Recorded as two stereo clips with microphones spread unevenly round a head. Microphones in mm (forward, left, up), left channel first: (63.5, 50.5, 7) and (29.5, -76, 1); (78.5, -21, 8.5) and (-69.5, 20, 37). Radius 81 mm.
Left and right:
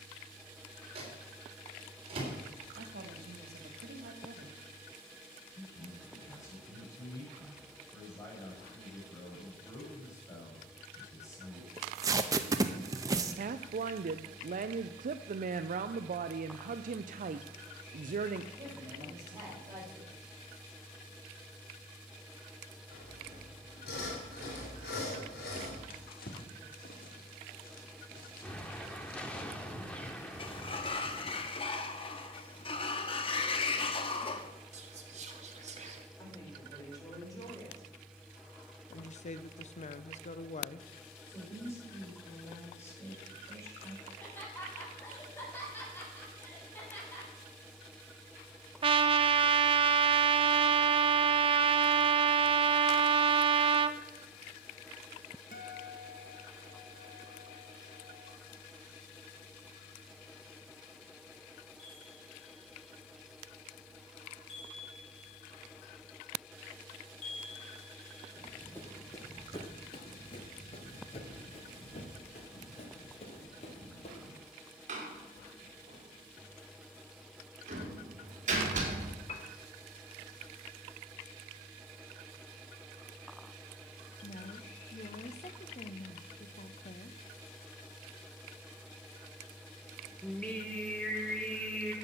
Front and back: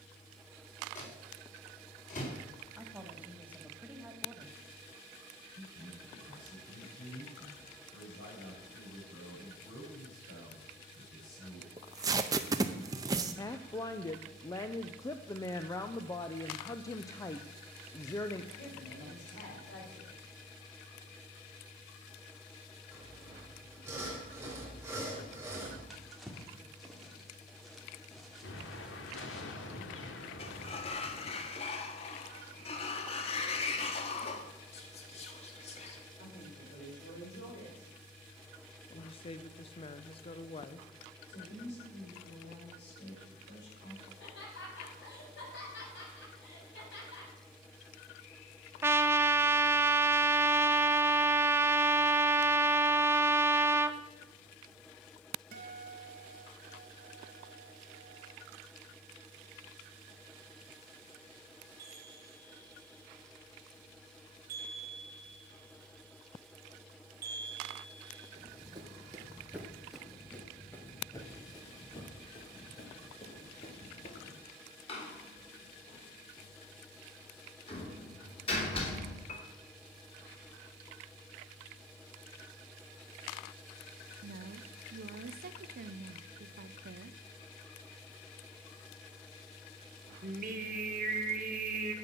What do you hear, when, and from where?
0.9 s a microwave: 60° right, 4 m
2.8 s a woman speaking: 115° right, 1.7 m
5.5 s a man speaking: 10° left, 7 m
11.8 s tape being pulled: 160° right, 0.6 m
13.4 s a woman speaking: 85° right, 0.5 m
18.6 s a man speaking: 35° right, 6 m
22.9 s sawing: 90° left, 4.5 m
25.9 s a drawer: 80° left, 1.8 m
28.4 s an explosion: 5° right, 1.4 m
30.4 s a sliding door: 40° left, 1.0 m
34.7 s whispering: 70° right, 2 m
36.2 s a woman speaking: 10° left, 5.5 m
38.9 s a woman speaking: 40° left, 0.7 m
41.3 s a woman speaking: 5° left, 6 m
44.0 s laughter: straight ahead, 7 m
48.8 s a trumpet: 115° right, 0.5 m
55.5 s a guitar: 125° left, 1.6 m
61.8 s a chime: 135° left, 3.5 m
68.4 s running footsteps: 150° left, 1.6 m; by 74.4 s 40° left, 3 m
74.9 s a door slam: 75° right, 3 m
79.3 s a piano: 40° left, 1.3 m
84.2 s a woman speaking: 130° left, 0.5 m
90.2 s singing: 155° left, 1.4 m